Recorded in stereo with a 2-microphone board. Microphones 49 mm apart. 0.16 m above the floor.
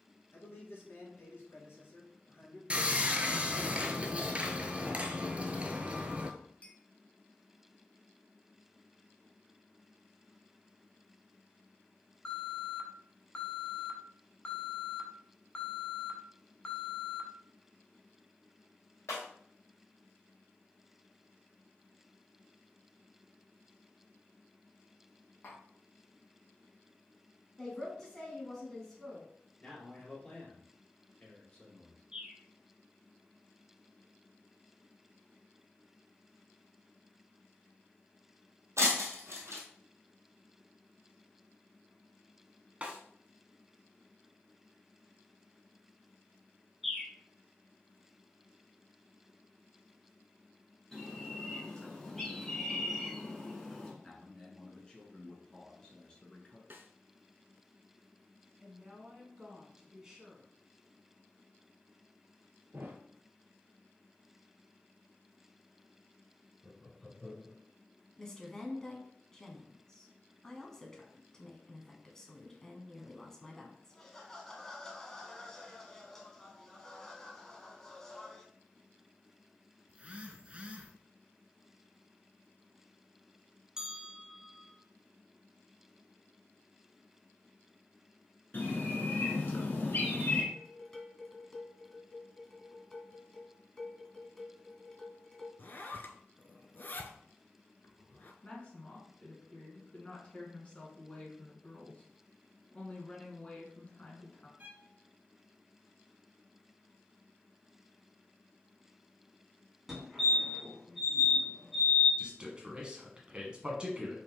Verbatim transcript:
I believe this man paid his predecessor one hundred They wrote to say he wasn't in school. Now I have a plan. Error suddenly. Now and then one of the children would pause as the recovery. And now I am gone, to be sure. Mister Van Dyke Jennings. I also tried to make an effective salute and nearly lost my balance. Maximoff, it appeared, could not tear himself away from the girls, only running away from time to time. Sister Teresa had to pay its particular.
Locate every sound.
0.3 s a man speaking: 60° left (ahead or behind), 2.5 m
2.7 s sawing: 30° right (ahead or behind), 0.7 m
6.6 s a clink: 30° left (ahead or behind), 0.8 m
12.2 s an alarm: 20° left (ahead or behind), 0.8 m
19.1 s breaking glass: 85° left, 2.5 m
25.4 s tapping: 40° left (ahead or behind), 1.8 m
27.6 s a woman speaking: 10° left (ahead or behind), 1.1 m
29.6 s a man speaking: 30° left (ahead or behind), 2.5 m
32.1 s a bird: 15° right (ahead or behind), 1.1 m
38.8 s breaking glass: 80° right, 1.6 m
42.8 s a snare drum: 25° right (ahead or behind), 1.0 m
46.8 s a bird: centre (ahead or behind), 0.7 m
50.9 s a bird: 10° left (ahead or behind), 1.5 m
54.0 s a man speaking: 20° left (ahead or behind), 1.5 m
56.7 s a snare drum: 50° right (ahead or behind), 0.6 m
58.6 s a woman speaking: 15° right (ahead or behind), 1.4 m
62.7 s a thud: 55° right (ahead or behind), 0.9 m
66.6 s laughter: 5° left (ahead or behind), 1.3 m
68.2 s a woman speaking: 10° left (ahead or behind), 1.0 m
73.9 s laughter: 10° left (ahead or behind), 1.0 m
79.9 s a phone buzzing: 25° right (ahead or behind), 0.8 m
83.8 s a bell: 15° right (ahead or behind), 1.2 m
88.5 s a bird: 45° left (ahead or behind), 1.1 m
90.5 s dishes clattering: 10° left (ahead or behind), 0.9 m
95.6 s a zipper: 45° left (ahead or behind), 0.6 m
98.4 s a woman speaking: 30° left (ahead or behind), 1.8 m
104.6 s a violin: 40° right (ahead or behind), 0.9 m
109.9 s a fire alarm: 5° right (ahead or behind), 2.0 m
112.2 s a man speaking: 20° right (ahead or behind), 1.2 m